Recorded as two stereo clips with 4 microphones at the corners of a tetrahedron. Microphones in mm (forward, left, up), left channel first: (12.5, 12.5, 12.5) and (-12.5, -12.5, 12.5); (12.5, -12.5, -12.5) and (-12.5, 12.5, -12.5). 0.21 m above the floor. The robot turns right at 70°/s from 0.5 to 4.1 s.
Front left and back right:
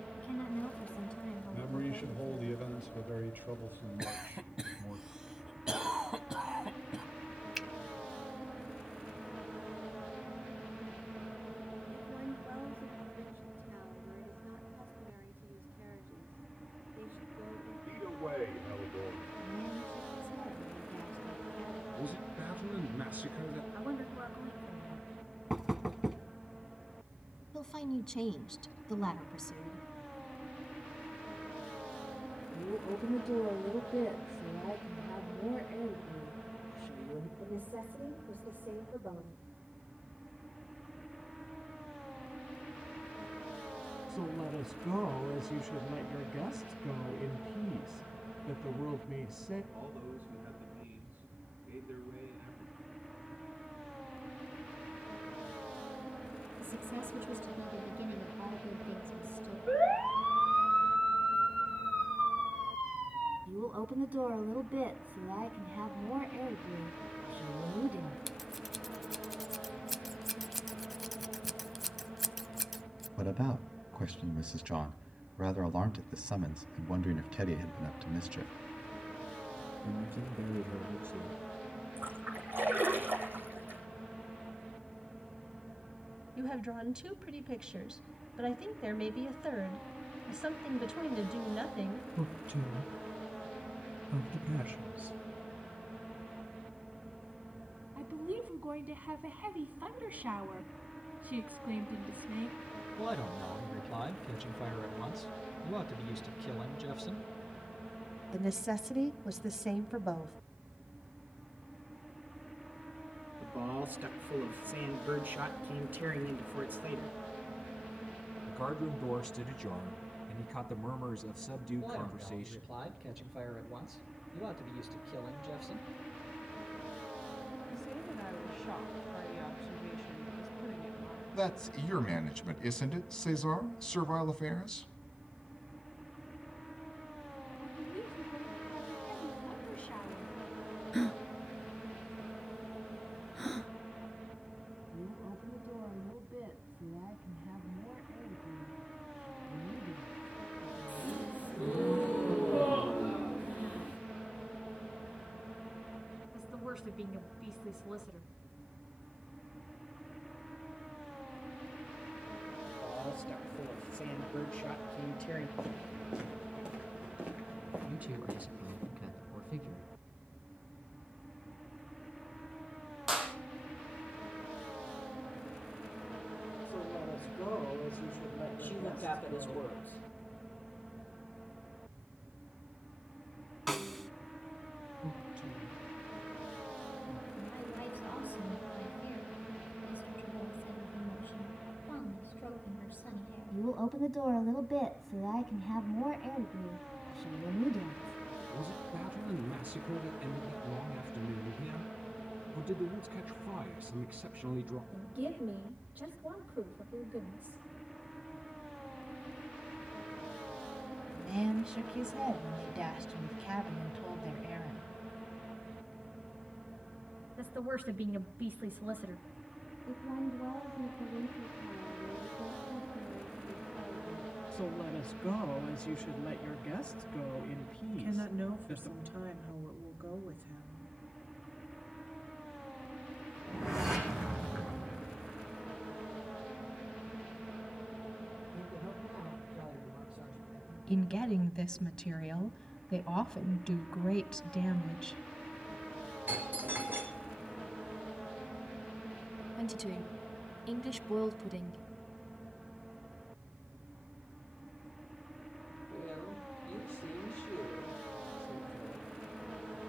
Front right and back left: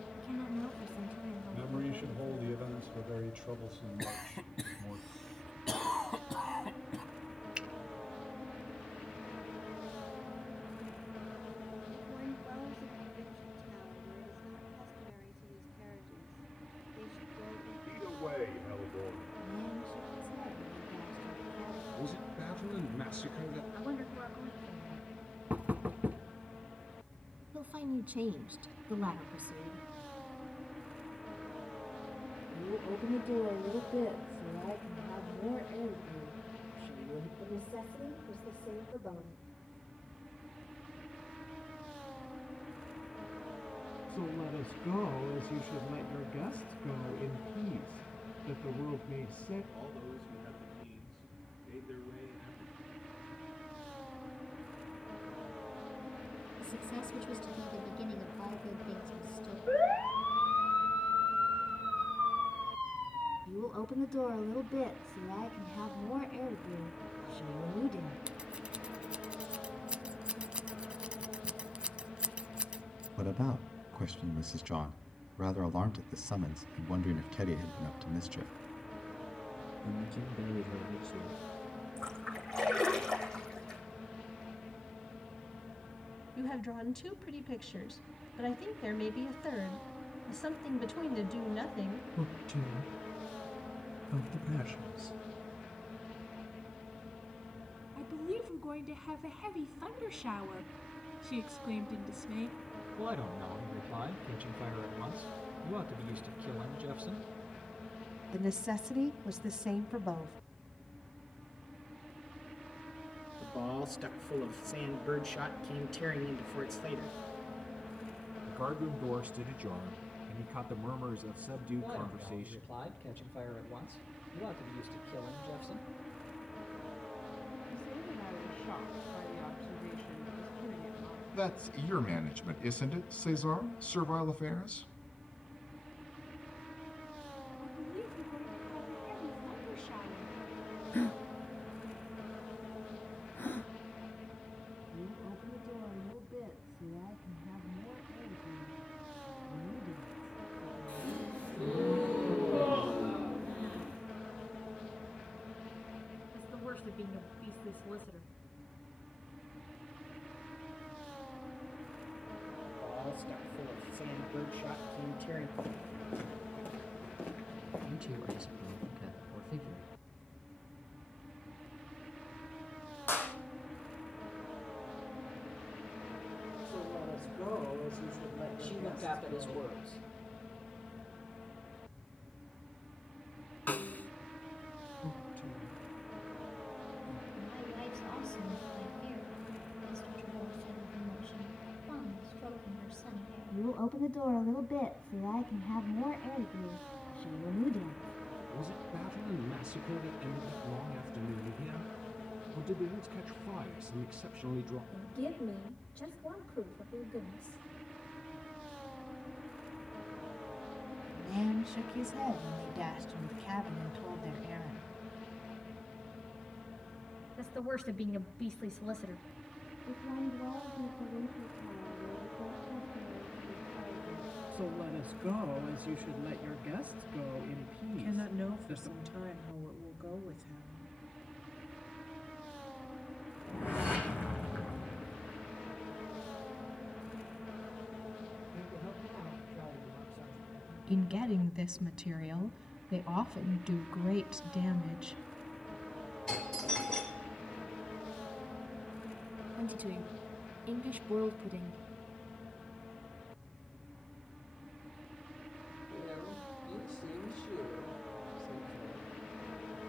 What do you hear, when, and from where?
0.2 s a woman speaking: 55° left, 2.5 m; by 2.5 s 165° right, 2.5 m
1.5 s a man speaking: 65° left, 5 m; by 5.0 s 115° right, 5 m
4.0 s a cough: 110° right, 1.5 m; by 7.0 s 100° right, 1.5 m
7.5 s a finger snap: 140° left, 0.8 m
11.9 s a woman speaking: 135° right, 3 m
17.9 s a man speaking: 100° right, 8.5 m
19.4 s a woman speaking: 5° right, 4.5 m
21.9 s a man speaking: 95° right, 3 m
23.7 s a woman speaking: 110° right, 2.5 m
25.5 s knocking: 145° left, 1.2 m
27.5 s a woman speaking: 115° left, 1.5 m
32.5 s a woman speaking: 35° right, 4.5 m
37.4 s a woman speaking: 100° right, 8 m
44.1 s a woman speaking: 60° right, 1.3 m
49.7 s a man speaking: 120° right, 3 m
56.6 s a woman speaking: 110° right, 6.5 m
59.7 s a siren: 35° right, 3 m; by 63.4 s 60° right, 8 m
63.5 s a woman speaking: 115° right, 2 m
68.3 s scissors: 135° left, 0.7 m
73.2 s a man speaking: 170° right, 1.6 m
79.8 s a man speaking: 120° right, 5 m
82.0 s a splash: 110° right, 5 m
86.4 s a woman speaking: 105° right, 1.0 m
92.2 s a man speaking: 110° right, 2.5 m
98.0 s a woman speaking: 150° right, 1.5 m
103.0 s a man speaking: 140° left, 1.7 m
108.3 s a woman speaking: 165° left, 1.0 m
113.4 s a man speaking: 125° right, 3 m
118.5 s a man speaking: 125° left, 1.3 m
121.8 s a man speaking: 50° right, 4.5 m
127.7 s a woman speaking: 40° right, 1.2 m
131.3 s a man speaking: 20° right, 1.7 m
137.6 s a woman speaking: 10° left, 1.8 m
140.9 s a gasp: 40° right, 1.8 m
144.9 s a woman speaking: 150° right, 2 m
150.9 s a gasp: 10° left, 8 m
156.3 s a woman speaking: 55° right, 2.5 m
162.7 s a man speaking: 15° right, 4 m
165.6 s footsteps: 65° right, 6.5 m; by 168.9 s 85° right, 8.5 m
167.9 s a man speaking: 170° right, 2.5 m
173.1 s a clap: 55° right, 5 m
176.7 s a woman speaking: 5° right, 9 m
178.6 s a woman speaking: 5° left, 5.5 m
183.7 s a snare drum: 40° right, 0.9 m
185.0 s a man speaking: 75° right, 3.5 m
187.4 s a woman speaking: 10° left, 5.5 m
193.5 s a woman speaking: 45° right, 1.3 m
198.5 s a man speaking: 160° right, 1.8 m
204.9 s a woman speaking: 90° right, 9.5 m
211.1 s a woman speaking: 155° right, 1.3 m
217.4 s a woman speaking: 110° right, 3.5 m
219.9 s a woman speaking: 35° right, 4 m
224.5 s a woman speaking: 110° left, 1.7 m
227.9 s a woman speaking: 145° right, 2.5 m
233.4 s a whoosh: 55° right, 6 m
238.5 s a man speaking: 70° right, 9.5 m
240.9 s a woman speaking: 95° left, 1.7 m
246.3 s a doorbell: 110° right, 5.5 m
249.6 s a woman speaking: 140° left, 1.7 m
255.9 s a woman speaking: 15° right, 7 m